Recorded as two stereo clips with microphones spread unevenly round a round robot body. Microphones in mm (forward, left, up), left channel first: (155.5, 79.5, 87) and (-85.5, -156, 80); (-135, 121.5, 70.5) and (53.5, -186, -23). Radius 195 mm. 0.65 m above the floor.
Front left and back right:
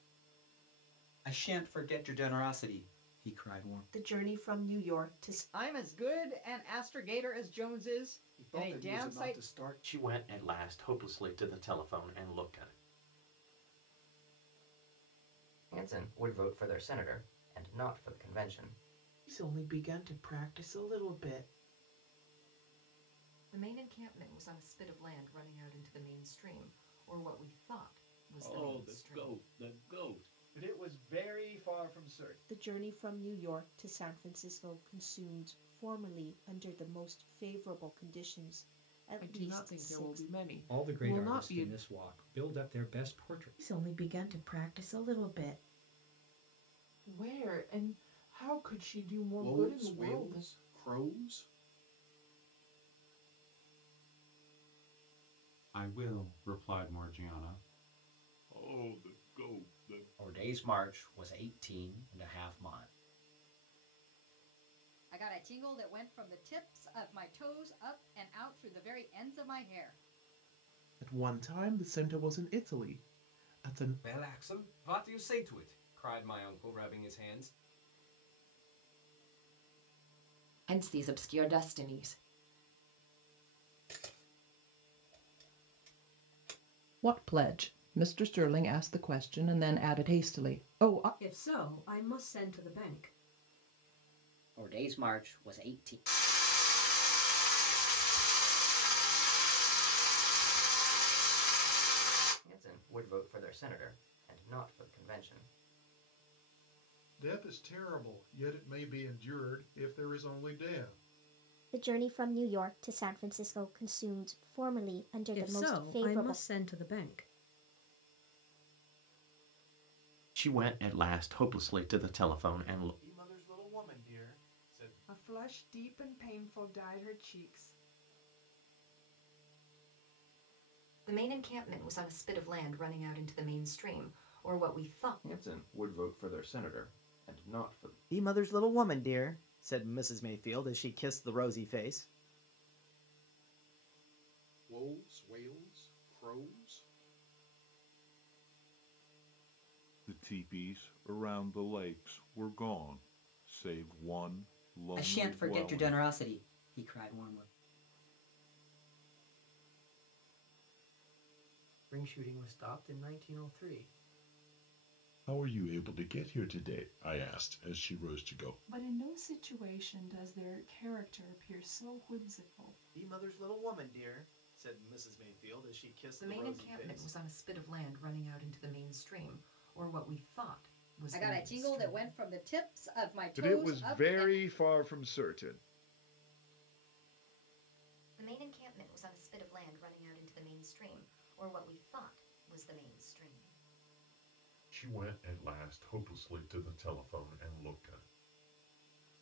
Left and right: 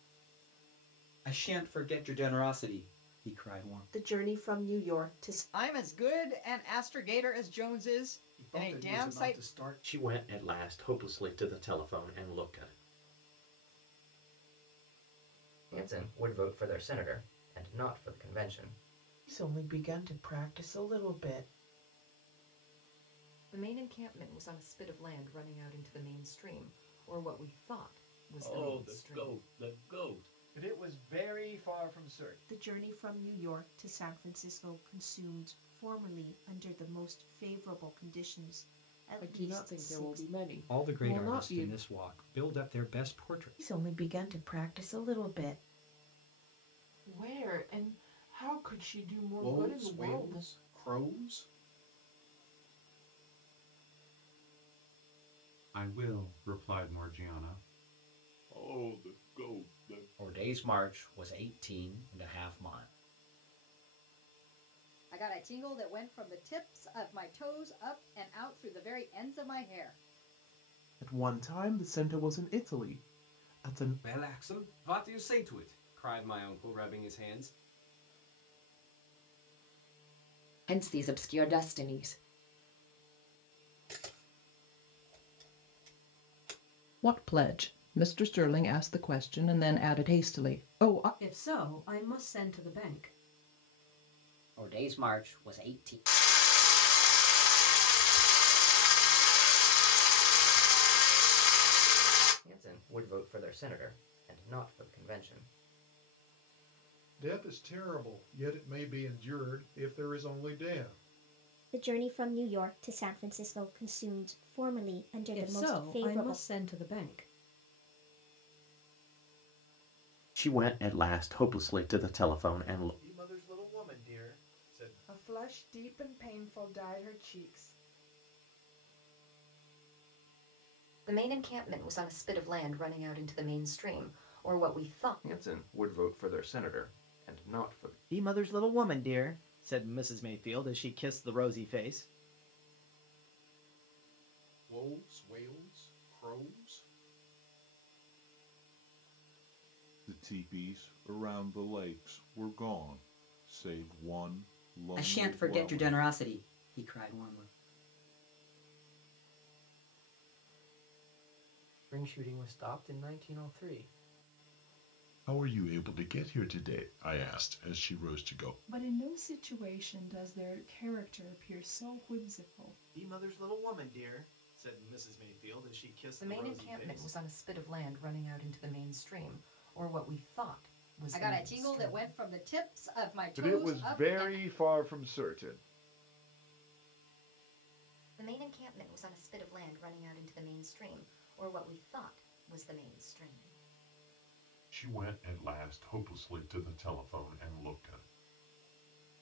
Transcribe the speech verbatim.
I shan't forget your generosity, he cried warmly. The journey from New York to... I'm as good an astrogator as Jones is. And a damn sight... to start. She went at last hopelessly to the telephone and looked at it. Hanson would vote for their senator, and not for the convention. He's only begun to practice a little bit. The main encampment was on a spit of land running out into the main stream, or what we thought was the oh, main the stream. Oh, the goat, the goat. But it was very far from certain. The journey from New York to San Francisco consumed, formerly under the most favorable conditions, at I least do not think there will be many. All the great artists in this walk build up their best portraits. He's only begun to practice a little bit. Where and how could she do more Wolves, good in the world than... crows? I will, replied Morgiana. Oh, the goat, the... Our day's march was eighteen and a half miles. I got a tingle that went from the tips of my toes up and out through the very ends of my hair. At one time, the center was in Italy. At an... Well, Axel, what do you say to it? Cried my uncle, rubbing his hands. Hence these obscure destinies. What pledge? Mister Sterling asked the question and then added hastily, Oh, I... If so, I must send to the bank. Our day's march was eighteen. Hanson would vote for their senator, and not for the convention. Death is terrible, yet it may be endured if there is only death. The journey from New York to San Francisco consumed, formerly under if the most so, favorable... I must send to the bank. She went at last hopelessly to the telephone and looked. Be mother's little woman, dear, said... A flush deep and painful dyed her cheeks. The main encampment was on a spit of land running out into the main stream, or what we thought... Hanson would vote for their senator, and not for... Be mother's little woman, dear, said Missus Mayfield as she kissed the rosy face. Wolves, whales, crows... The teepees around the lakes were gone, save one lonely I shan't forget dwelling. Your generosity, he cried warmly. Spring shooting was stopped in nineteen oh three. How are you able to get here today? I asked as she rose to go. But in no situation does their character appear so whimsical. Be mother's little woman, dear, said Missus Mayfield as she kissed the, the main encampment face. Was on a spit of land running out into the main stream, or what we thought was I got a tingle stream. That went from the tips of my toes up. But it was up very and... far from certain. The main encampment was on a spit of land running out into the main stream, or what we thought was the main stream. She went at last hopelessly to the telephone and looked at it.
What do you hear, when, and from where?
1.2 s a man speaking: 50° left, 1.6 m; by 3.8 s 5° left, 0.7 m
3.9 s a woman speaking: 125° right, 1.7 m
5.5 s a woman speaking: 140° left, 0.9 m
8.4 s a man speaking: 85° right, 1.9 m
9.8 s a man speaking: 110° right, 1.9 m
15.7 s a man speaking: 105° right, 2.5 m
19.3 s a woman speaking: 85° right, 2.5 m
23.5 s a woman speaking: 145° right, 1.2 m
28.4 s a man speaking: 80° right, 1.6 m
30.6 s a man speaking: 85° right, 2 m
32.5 s a woman speaking: 65° right, 0.9 m
39.2 s a woman speaking: 30° left, 0.9 m
40.7 s a man speaking: 170° left, 1.1 m
43.6 s a woman speaking: 120° right, 1.2 m
47.1 s a woman speaking: 100° right, 2.5 m
49.4 s a man speaking: 85° right, 2 m
55.7 s a man speaking: 30° right, 1.6 m
58.5 s a man speaking: 35° left, 1.1 m
60.2 s a man speaking: 105° right, 2.5 m
65.1 s a woman speaking: 145° right, 1.2 m
71.0 s a woman speaking: 135° right, 0.8 m
74.0 s a man speaking: 65° left, 1.6 m
80.7 s a woman speaking: 165° right, 1.0 m
83.9 s a camera shutter: 70° right, 2.5 m
87.0 s a woman speaking: 170° right, 0.5 m
91.2 s a woman speaking: 75° left, 1.4 m
94.6 s a man speaking: 75° right, 1.5 m
96.1 s a drill: 110° left, 1.2 m
102.4 s a man speaking: 120° right, 1.9 m
107.2 s a man speaking: 10° left, 1.1 m
111.7 s a woman speaking: 70° right, 0.7 m
115.3 s a woman speaking: 35° left, 0.6 m
120.4 s a man speaking: 145° right, 0.8 m
123.0 s a man speaking: 110° right, 2.5 m
125.1 s a woman speaking: 30° left, 1.4 m
131.1 s a woman speaking: 105° right, 2.5 m
135.2 s a man speaking: 115° left, 1.2 m
138.1 s a man speaking: 30° right, 0.6 m
144.7 s a man speaking: 80° right, 1.9 m
150.1 s a man speaking: 35° right, 0.6 m
155.0 s a man speaking: 60° left, 1.1 m
161.9 s a man speaking: 95° right, 2.5 m
165.3 s a man speaking: 100° left, 0.8 m
168.7 s a woman speaking: 120° right, 2 m
172.9 s a man speaking: 100° right, 2 m
176.2 s a woman speaking: 95° right, 2.5 m
181.1 s a woman speaking: 75° right, 1.8 m
183.4 s a man speaking: straight ahead, 0.6 m
188.2 s a woman speaking: 115° right, 2 m
194.7 s a man speaking: 75° right, 2.5 m